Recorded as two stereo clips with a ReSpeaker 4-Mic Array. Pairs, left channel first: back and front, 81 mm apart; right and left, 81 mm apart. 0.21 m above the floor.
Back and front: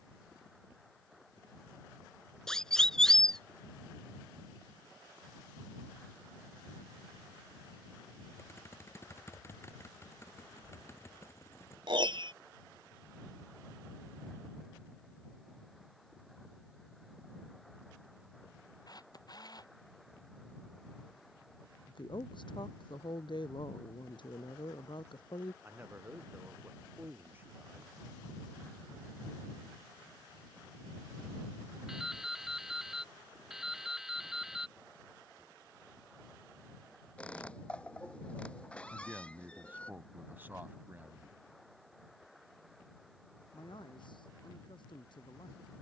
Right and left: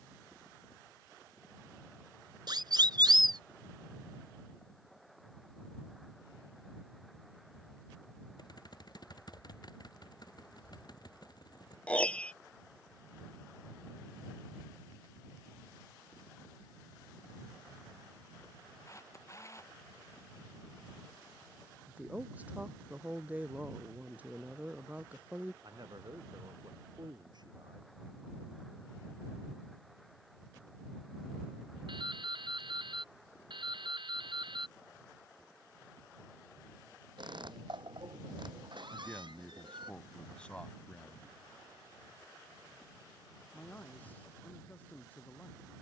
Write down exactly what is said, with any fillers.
The oaks talked the whole day long, one to another, about the funny... I never heard, though, of what queen she was. Again, Mabel spoke with a soft gravity. My eyes, unaccustomed to the light,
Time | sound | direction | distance
2.5 | a siren | 100° left | ?
8.4 | typing on a keyboard | 120° right | ?
11.9 | a piano | 15° right | ?
18.9 | a camera shutter | 140° right | ?
21.9 | a woman speaking | 160° left | ?
25.6 | a man speaking | 65° left | ?
31.9 | dripping | 85° left | ?
37.2 | a squeak | 105° left | ?
38.9 | a man speaking | 35° right | ?
43.5 | a man speaking | 160° right | ?